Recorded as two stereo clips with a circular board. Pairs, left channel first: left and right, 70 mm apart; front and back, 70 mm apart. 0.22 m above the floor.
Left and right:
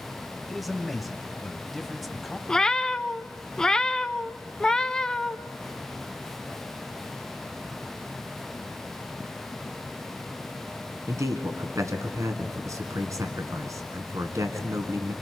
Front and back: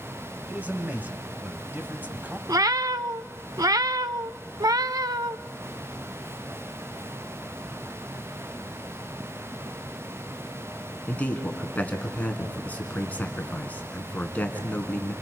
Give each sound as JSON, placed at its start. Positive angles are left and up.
{"t": 0.5, "sound": "a man speaking", "azimuth_deg": 180, "distance_m": 1.3}
{"t": 2.5, "sound": "a cat meowing", "azimuth_deg": 170, "distance_m": 0.5}
{"t": 11.1, "sound": "a man speaking", "azimuth_deg": -65, "distance_m": 1.9}